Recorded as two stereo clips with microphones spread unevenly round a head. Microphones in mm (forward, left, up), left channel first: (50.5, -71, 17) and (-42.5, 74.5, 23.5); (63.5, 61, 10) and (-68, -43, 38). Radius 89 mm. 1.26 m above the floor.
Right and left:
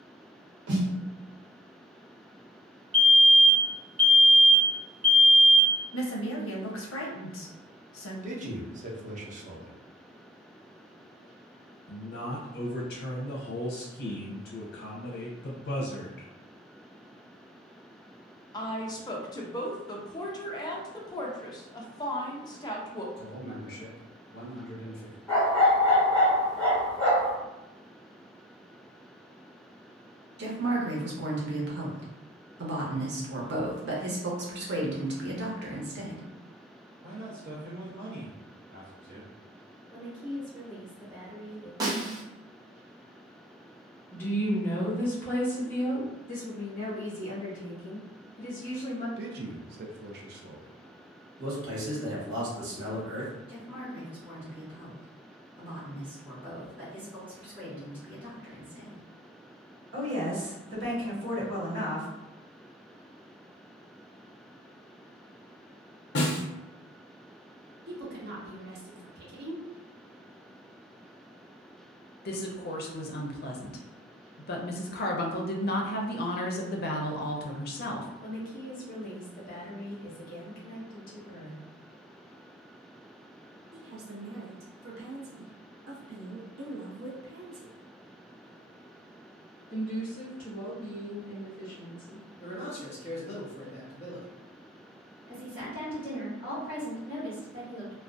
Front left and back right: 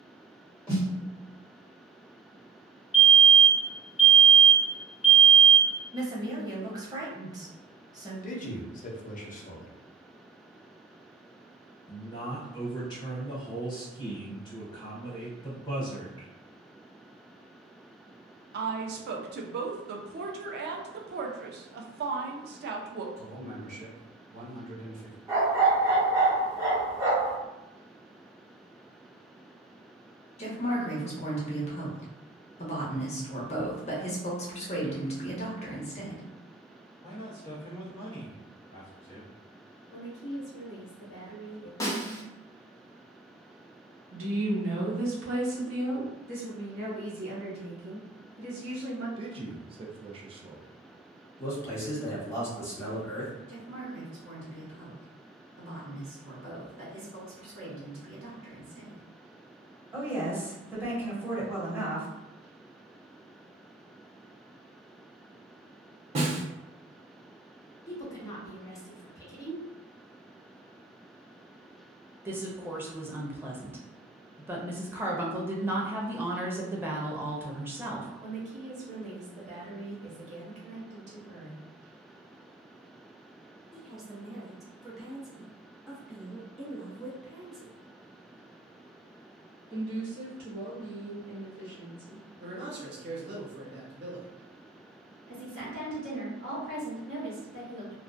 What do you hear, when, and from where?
0.7 s a snare drum: 125° left, 1.2 m
2.9 s a fire alarm: 20° left, 1.0 m
5.9 s a woman speaking: 70° right, 0.7 m
8.2 s a man speaking: 75° left, 0.6 m
11.9 s a man speaking: 30° right, 0.5 m
18.5 s a woman speaking: 120° right, 0.5 m
23.2 s a man speaking: 90° right, 1.1 m
25.3 s a dog barking: 135° right, 1.0 m
30.4 s a woman speaking: 95° left, 0.8 m
37.0 s a man speaking: 150° left, 0.8 m
39.9 s a woman speaking: 40° left, 0.7 m
41.8 s a snare drum: 110° left, 0.5 m
44.1 s a woman speaking: 135° right, 1.0 m
46.3 s a woman speaking: 105° right, 1.0 m
49.2 s a man speaking: 155° left, 0.5 m
51.4 s a man speaking: 115° left, 1.1 m
53.5 s a woman speaking: 155° right, 1.1 m
59.9 s a woman speaking: 140° left, 1.2 m
66.2 s a snare drum: 85° right, 0.5 m
67.9 s a woman speaking: 105° left, 0.8 m
72.2 s a woman speaking: 60° right, 0.5 m
78.2 s a woman speaking: 90° right, 0.9 m
83.7 s a woman speaking: 130° left, 0.6 m
89.7 s a woman speaking: 95° right, 1.0 m
92.4 s a man speaking: 110° right, 1.0 m
95.3 s a woman speaking: 155° right, 1.2 m